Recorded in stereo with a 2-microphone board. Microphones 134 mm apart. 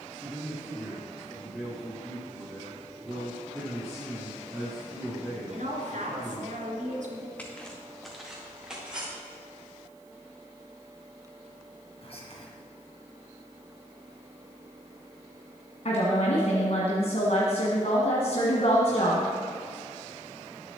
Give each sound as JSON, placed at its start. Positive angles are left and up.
{"t": 0.2, "sound": "a man speaking", "side_deg": 5, "distance_m": 4.0}
{"t": 5.5, "sound": "a woman speaking", "side_deg": -70, "distance_m": 3.0}
{"t": 7.4, "sound": "footsteps", "side_deg": 10, "distance_m": 2.5}
{"t": 12.0, "sound": "whispering", "side_deg": 50, "distance_m": 2.5}
{"t": 15.8, "sound": "a woman speaking", "side_deg": 55, "distance_m": 2.0}